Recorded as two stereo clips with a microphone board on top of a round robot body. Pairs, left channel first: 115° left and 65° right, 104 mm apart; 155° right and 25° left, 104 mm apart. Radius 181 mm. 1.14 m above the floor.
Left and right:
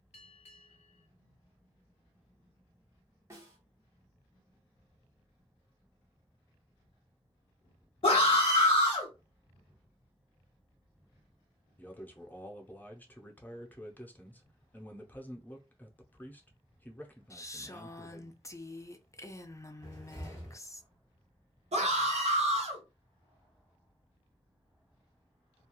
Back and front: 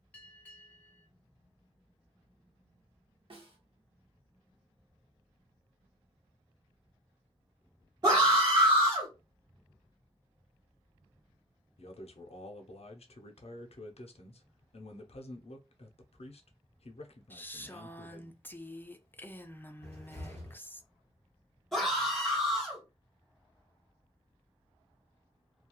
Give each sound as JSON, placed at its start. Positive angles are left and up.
{"t": 0.1, "sound": "a bell", "azimuth_deg": 125, "distance_m": 0.8}
{"t": 3.3, "sound": "a snare drum", "azimuth_deg": -5, "distance_m": 1.2}
{"t": 8.0, "sound": "a scream", "azimuth_deg": 80, "distance_m": 0.7}
{"t": 11.8, "sound": "a man speaking", "azimuth_deg": -175, "distance_m": 0.7}
{"t": 17.3, "sound": "a woman speaking", "azimuth_deg": 145, "distance_m": 0.7}
{"t": 19.8, "sound": "a cupboard door", "azimuth_deg": 5, "distance_m": 1.6}
{"t": 21.7, "sound": "a scream", "azimuth_deg": -70, "distance_m": 1.2}